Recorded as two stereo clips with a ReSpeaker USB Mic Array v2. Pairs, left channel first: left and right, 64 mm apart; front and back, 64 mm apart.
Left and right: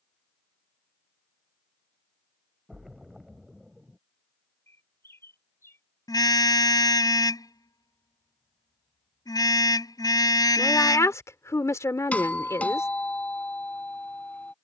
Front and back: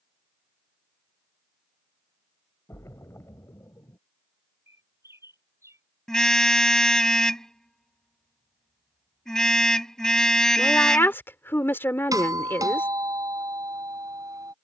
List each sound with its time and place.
2.7 s a splash: 5° right
4.7 s a bird: 140° left
6.1 s a car horn: 80° left
10.6 s a woman speaking: 55° left
12.1 s a doorbell: 160° left